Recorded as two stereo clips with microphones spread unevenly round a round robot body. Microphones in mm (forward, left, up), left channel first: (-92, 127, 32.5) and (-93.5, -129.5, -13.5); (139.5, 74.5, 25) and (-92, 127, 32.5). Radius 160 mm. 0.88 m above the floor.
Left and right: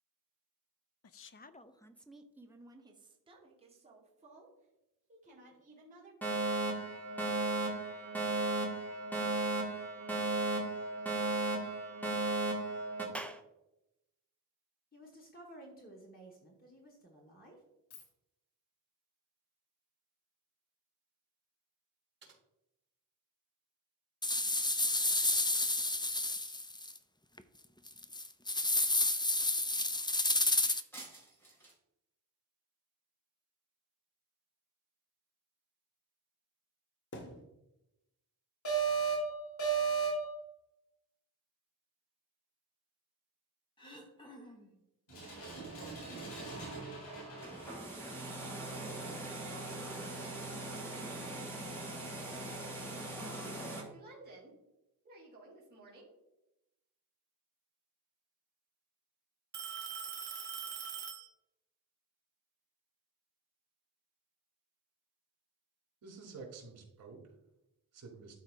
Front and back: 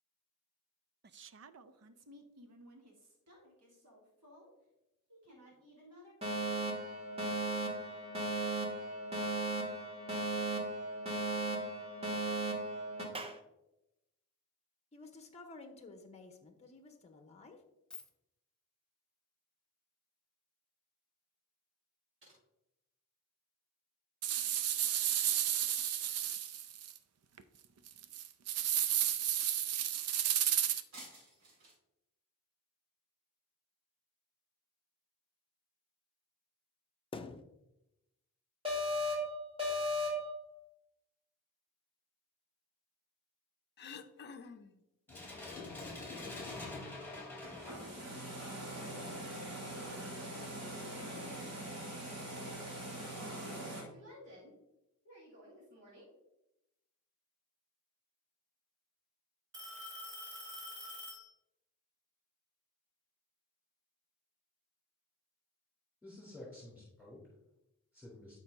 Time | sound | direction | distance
1.0 | a woman speaking | 120° left | 0.5 m
6.2 | a fire alarm | 175° right | 1.6 m
13.2 | a clap | 165° right | 0.5 m
14.9 | a woman speaking | 35° left | 1.0 m
17.9 | a dropped coin | 75° left | 1.1 m
22.2 | typing on a keyboard | 135° right | 3.5 m
24.2 | a rattle | 170° left | 0.5 m
30.9 | breaking glass | 170° left | 3 m
37.1 | a thud | 55° left | 0.7 m
38.6 | an alarm | 100° left | 4 m
43.8 | throat clearing | 10° left | 0.7 m
45.1 | dishes clattering | 70° left | 4 m
47.4 | a hair dryer | 175° left | 3 m
53.9 | a woman speaking | 140° right | 3.5 m
59.5 | a phone ringing | 140° right | 1.7 m
66.0 | a man speaking | 110° right | 3 m